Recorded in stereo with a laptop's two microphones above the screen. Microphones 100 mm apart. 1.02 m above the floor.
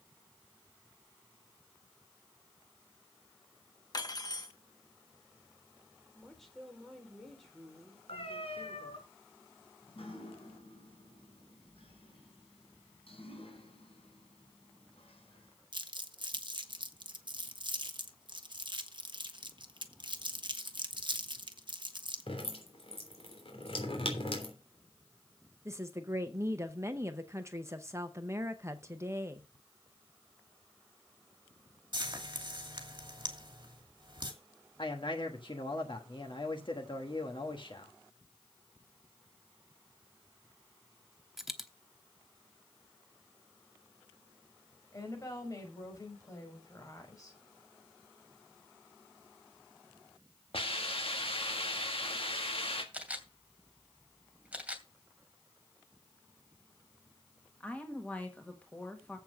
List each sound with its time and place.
3.9 s cutlery clinking: 40° left (ahead or behind), 0.7 m
6.2 s a woman speaking: 5° left (ahead or behind), 4.5 m
8.1 s a cat meowing: 75° left (ahead or behind), 4.5 m
9.8 s dripping: 70° left (ahead or behind), 5.5 m
15.7 s crumpling: 50° right (ahead or behind), 1.0 m
22.3 s dripping: 70° left (ahead or behind), 3 m
25.6 s a woman speaking: 30° right (ahead or behind), 0.7 m
31.9 s frying: 50° right (ahead or behind), 2.5 m
34.8 s a man speaking: 55° left (ahead or behind), 1.3 m
41.4 s a dropped coin: 5° right (ahead or behind), 1.1 m
44.9 s a woman speaking: 35° left (ahead or behind), 5.5 m
50.5 s a hiss: 70° left (ahead or behind), 1.9 m
52.9 s a camera shutter: 15° right (ahead or behind), 2.5 m
57.6 s a woman speaking: 15° left (ahead or behind), 1.8 m